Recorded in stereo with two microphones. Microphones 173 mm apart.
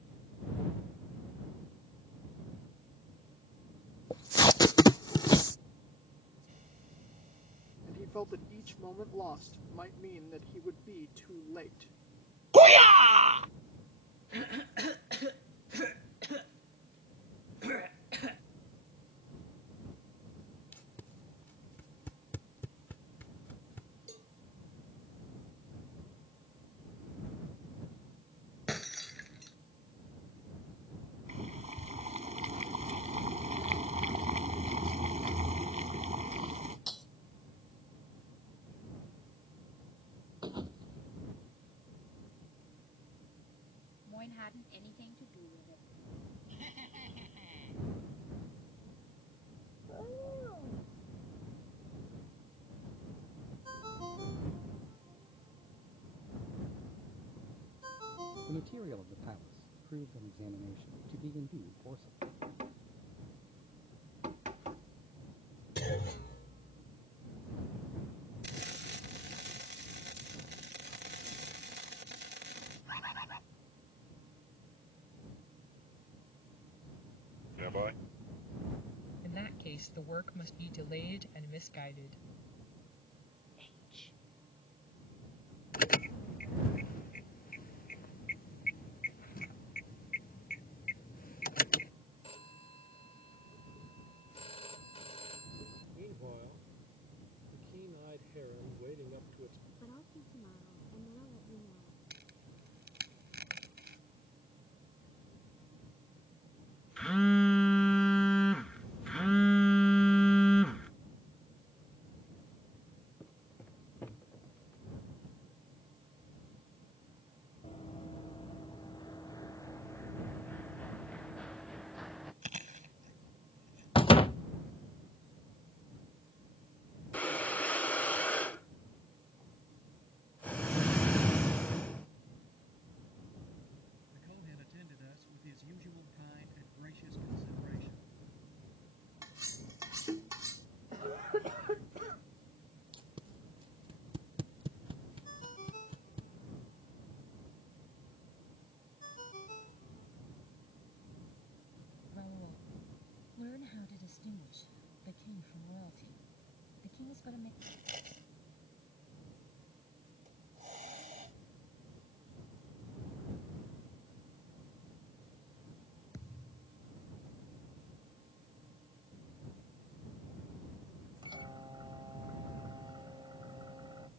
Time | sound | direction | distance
4.1 | tape being pulled | 25° left (ahead or behind) | ?
6.4 | a hiss | 45° right (ahead or behind) | ?
7.9 | a woman speaking | 10° left (ahead or behind) | ?
12.5 | a shout | 40° right (ahead or behind) | ?
14.3 | a cough | 75° right (ahead or behind) | ?
20.7 | tape being pulled | 10° left (ahead or behind) | ?
24.1 | a cowbell | 45° right (ahead or behind) | ?
28.7 | breaking glass | centre (ahead or behind) | ?
31.3 | boiling | 40° right (ahead or behind) | ?
36.9 | breaking glass | centre (ahead or behind) | ?
40.4 | a thud | 25° right (ahead or behind) | ?
44.1 | a woman speaking | 75° left (ahead or behind) | ?
46.5 | laughter | 45° right (ahead or behind) | ?
49.9 | a cat meowing | 20° left (ahead or behind) | ?
53.6 | a ringtone | 25° right (ahead or behind) | ?
58.5 | a man speaking | 30° right (ahead or behind) | ?
62.2 | knocking | 45° right (ahead or behind) | ?
65.8 | a clunk | 75° left (ahead or behind) | ?
68.4 | frying | 85° right | ?
72.9 | a bird | 15° left (ahead or behind) | ?
77.6 | a man speaking | 60° right (ahead or behind) | ?
79.2 | a woman speaking | 65° left (ahead or behind) | ?
83.6 | whispering | centre (ahead or behind) | ?
85.7 | an alarm | 55° left (ahead or behind) | ?
92.2 | a phone ringing | 35° left (ahead or behind) | ?
95.9 | a man speaking | 65° right (ahead or behind) | ?
99.8 | a woman speaking | 25° left (ahead or behind) | ?
102.1 | a crack | 70° right (ahead or behind) | ?
107.0 | a phone buzzing | 5° left (ahead or behind) | ?
113.2 | footsteps | 10° left (ahead or behind) | ?
117.6 | running footsteps | 35° left (ahead or behind) | ?
122.4 | chewing | 45° right (ahead or behind) | ?
124.0 | a door slam | 30° left (ahead or behind) | ?
127.1 | breathing | 10° left (ahead or behind) | ?
134.1 | a man speaking | 85° right | ?
139.2 | cutlery clinking | 20° right (ahead or behind) | ?
140.9 | a cough | 45° right (ahead or behind) | ?
142.9 | tape being pulled | 30° right (ahead or behind) | ?
145.2 | a ringtone | 50° left (ahead or behind) | ?
152.1 | a woman speaking | 80° left | ?
157.6 | scissors | 55° right (ahead or behind) | ?
160.2 | a hiss | 50° right (ahead or behind) | ?
166.1 | a thud | 20° left (ahead or behind) | ?
171.2 | a microwave | 25° right (ahead or behind) | ?